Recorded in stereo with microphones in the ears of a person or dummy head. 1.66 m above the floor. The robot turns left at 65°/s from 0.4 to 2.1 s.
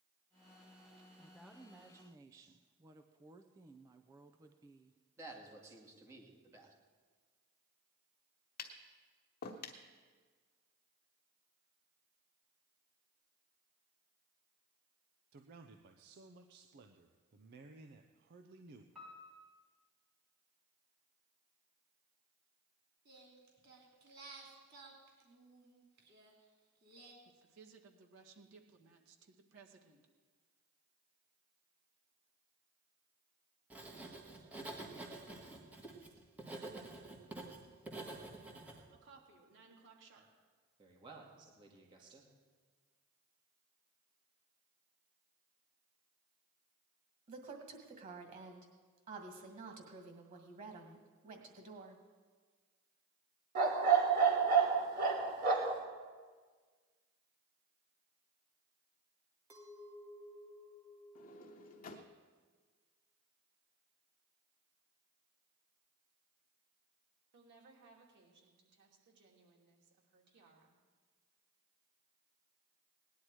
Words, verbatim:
Without imagination, what a poor thing my world would be. That is what seems to me the best. Surrounded by so much splendor, the marionette hardly knew. With the visit of the Russian diplomats to the president. A coffee at nine o'clock sharp. Very well, said Lady Augusta. The clerk took the card and, obviously not approving of what he read on it, went to the door. You'll never have occasion to test the genuineness of her tiara.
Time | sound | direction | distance
1.2 | a woman speaking | 25° left | 0.6 m
5.2 | a man speaking | 15° right (ahead or behind) | 2.5 m
8.6 | tapping | 55° left (ahead or behind) | 1.0 m
15.3 | a man speaking | 55° right (ahead or behind) | 0.8 m
18.9 | a piano | 5° right (ahead or behind) | 3.5 m
23.1 | singing | 55° right (ahead or behind) | 3 m
27.2 | a woman speaking | 75° right (ahead or behind) | 1.8 m
33.7 | writing | 10° right (ahead or behind) | 1.8 m
38.9 | a woman speaking | 65° right (ahead or behind) | 3 m
40.8 | a man speaking | 25° right (ahead or behind) | 2 m
47.3 | a woman speaking | 40° right (ahead or behind) | 2 m
53.5 | a dog barking | 45° right (ahead or behind) | 2 m
59.5 | a clink | 15° right (ahead or behind) | 1.7 m
61.1 | a sliding door | 45° left (ahead or behind) | 0.9 m
67.3 | a woman speaking | 60° right (ahead or behind) | 2.5 m